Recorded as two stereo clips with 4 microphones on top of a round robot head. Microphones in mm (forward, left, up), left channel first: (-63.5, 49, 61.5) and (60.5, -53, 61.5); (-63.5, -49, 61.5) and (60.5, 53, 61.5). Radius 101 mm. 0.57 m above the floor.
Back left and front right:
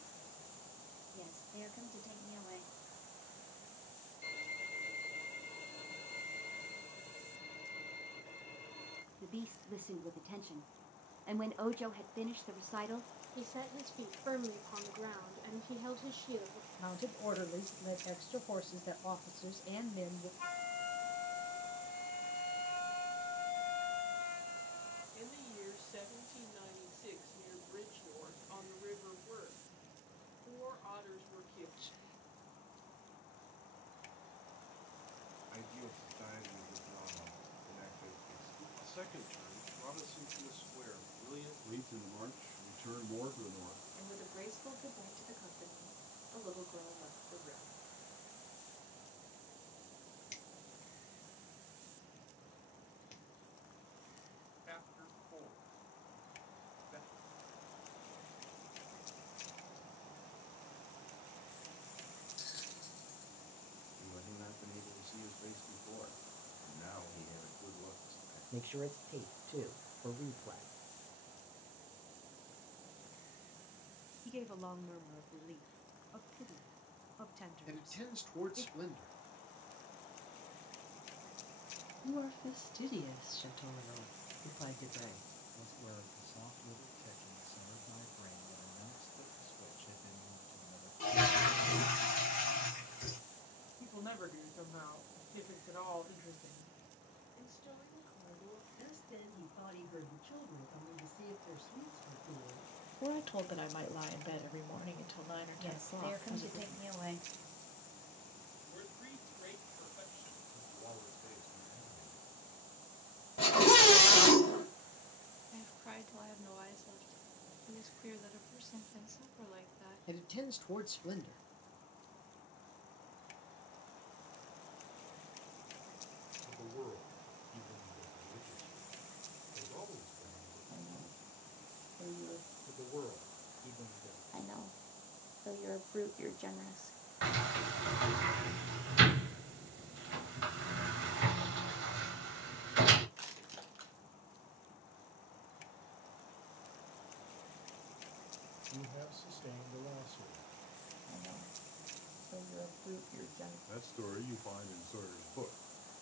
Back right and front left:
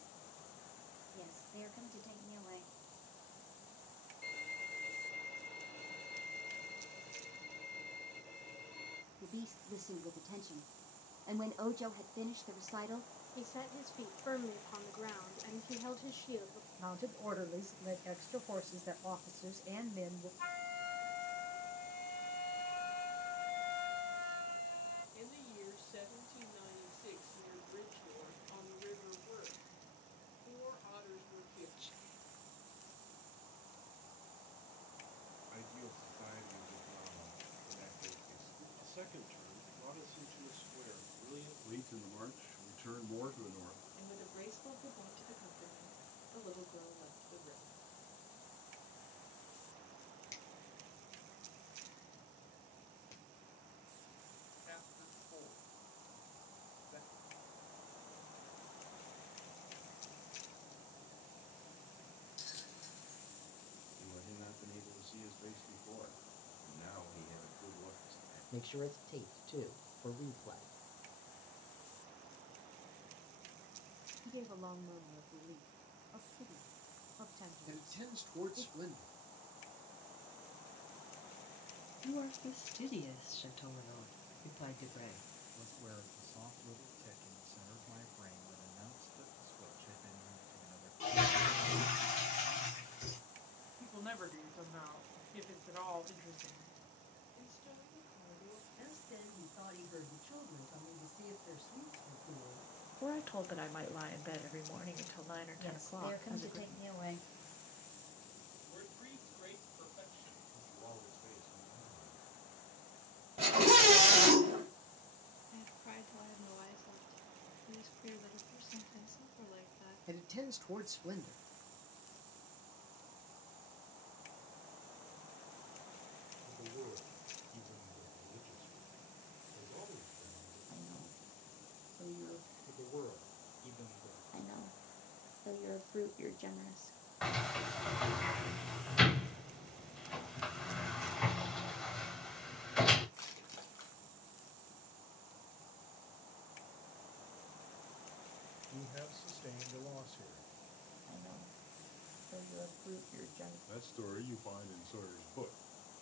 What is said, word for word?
Yes, they are coming to take me away. The beast listened with attention, and when Ojo had finished the recital, he set his feet firmly upon the ground, and he held his shield. Mounted orderlies led extra horses that officers and men would... In the year seventeen ninety-six, near Bridgenorth, on the River Worth, four otters were killed. Ideal society of the drama in that great case. A second turn brought us into a square. Brilliant late in the march, we turned more to the north. And with a graceful goodnight to the company, a little girl left the room. Chapter four. Becky. You had not been able to see his face before, and now he had a good look this time. Make sure it's taped, too, for replay. He gave a long murmur of relief, of pity, of tenderness. And it tends towards it... splendor. You are fastidious, Chateau Renaud, replied Debray. Was aware of the soft little tick in the center of my brain that announced that the switch had been moved to another... People never do, somehow, if it's at all interesting. In stowing the car door. Just then he thought he heard the children coming to see if their sweets were cool. Were I told that I might lie in bed every morning until nine or ten yes, o'clock? Yes, they are coming to take me away. We're agreed to great perfection. But you always say it's contaminated. I have cried till I have no eyes left. It is queer that a person can suffer like that. And it tends towards splendor. But the world, even the religious world, has always been under... I know, but you're... But the world, even the... I know, but you're a brute, you're generous. You have sustained a loss here. I know, though you're a brute, you're generous. That story you find in Sawyer's book.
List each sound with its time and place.
1.1 s a woman speaking: straight behind, 1.1 m
4.2 s a violin: 140° left, 1.1 m
9.2 s a woman speaking: 25° left, 0.6 m
13.3 s a woman speaking: 85° right, 0.6 m
16.8 s a woman speaking: 100° left, 0.7 m
20.4 s a flute: 175° right, 0.5 m
25.1 s a woman speaking: 135° right, 1.1 m
31.8 s whispering: 125° left, 0.6 m
35.5 s a man speaking: 20° left, 1.2 m
38.8 s a man speaking: 55° left, 1.0 m
41.6 s a man speaking: 55° right, 1.2 m
44.0 s a woman speaking: 125° right, 1.6 m
50.3 s a finger snap: 150° left, 1.1 m
54.7 s a man speaking: 130° right, 1.3 m
62.4 s a bell: 170° left, 0.6 m
64.0 s a man speaking: 165° right, 1.3 m
68.5 s a man speaking: 105° right, 0.7 m
74.2 s a woman speaking: 50° left, 0.6 m
77.7 s a man speaking: 60° left, 1.1 m
82.0 s a woman speaking: 165° right, 1.0 m
85.5 s a man speaking: 110° left, 1.0 m
91.0 s a toilet flushing: 175° left, 1.4 m
93.8 s a woman speaking: 140° left, 1.2 m
97.4 s a woman speaking: 160° right, 1.7 m
98.8 s a woman speaking: 125° left, 1.5 m
103.0 s a woman speaking: 150° left, 0.6 m
105.6 s a woman speaking: 100° right, 1.1 m
108.7 s a man speaking: 170° left, 1.9 m
110.5 s a man speaking: 170° left, 2.0 m
113.4 s a scream: 90° left, 1.7 m
115.5 s a woman speaking: 130° right, 1.0 m
120.1 s a man speaking: 100° left, 0.7 m
126.4 s a man speaking: 45° left, 1.3 m
130.7 s a woman speaking: 40° right, 1.1 m
132.7 s a man speaking: 155° right, 1.4 m
134.3 s a woman speaking: 135° right, 0.8 m
137.2 s a sliding door: 55° right, 0.5 m
143.2 s crushing: 95° right, 1.3 m
148.7 s a man speaking: 45° right, 0.7 m
151.1 s a woman speaking: 15° right, 1.1 m
153.7 s a man speaking: 170° right, 0.8 m